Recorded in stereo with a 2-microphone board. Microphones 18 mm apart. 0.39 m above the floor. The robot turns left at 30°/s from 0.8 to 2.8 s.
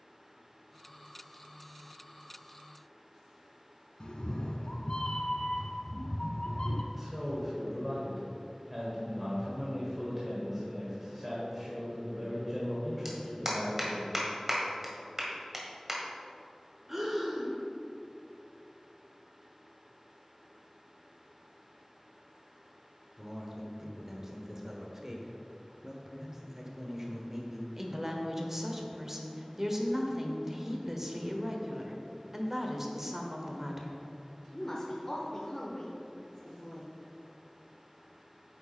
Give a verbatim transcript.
So, you're right. And now for my full attendance, the next set showed a very general interest in biology. More into Williamson's developed scale. But perhaps his explanation may be In the language of such a person, there's nothing heedlessly irregular, and that is the sum of the matter. You must be awfully hungry, said the boy.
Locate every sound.
4.0 s a cat meowing: 55° left (ahead or behind), 0.7 m
6.9 s a man speaking: 15° right (ahead or behind), 1.6 m
13.1 s a clap: 25° right (ahead or behind), 1.6 m
16.9 s breathing: 15° right (ahead or behind), 1.2 m
23.2 s a man speaking: 25° right (ahead or behind), 1.0 m
27.8 s a woman speaking: 20° right (ahead or behind), 1.0 m
34.5 s a woman speaking: 20° left (ahead or behind), 1.0 m